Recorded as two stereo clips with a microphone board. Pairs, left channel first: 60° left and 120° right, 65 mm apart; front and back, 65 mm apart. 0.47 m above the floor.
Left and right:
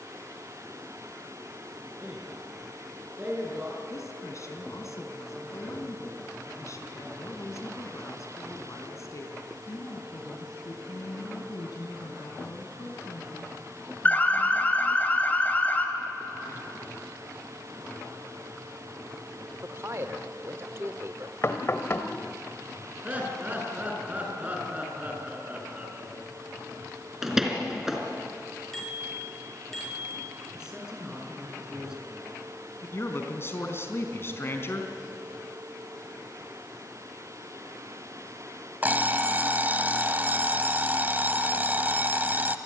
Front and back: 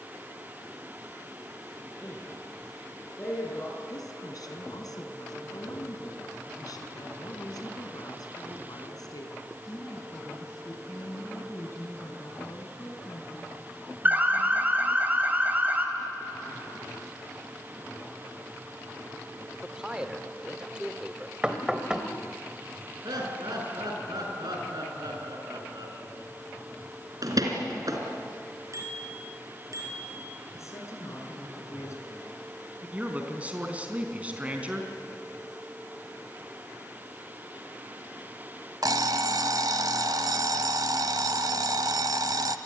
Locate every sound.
2.0 s a man speaking: 60° right, 6 m
3.9 s a woman speaking: 20° left, 3.5 m
9.6 s a woman speaking: 55° left, 4 m
14.1 s an alarm: 120° left, 3 m
19.5 s a man speaking: 110° right, 1.4 m
21.4 s knocking: 105° left, 1.9 m
23.0 s laughter: 175° left, 7.5 m
27.2 s a door slam: 155° left, 4 m
28.7 s a bicycle bell: 145° left, 6.5 m
30.5 s a man speaking: 40° right, 7 m
32.8 s a man speaking: 110° left, 4 m
38.8 s an alarm clock: straight behind, 1.3 m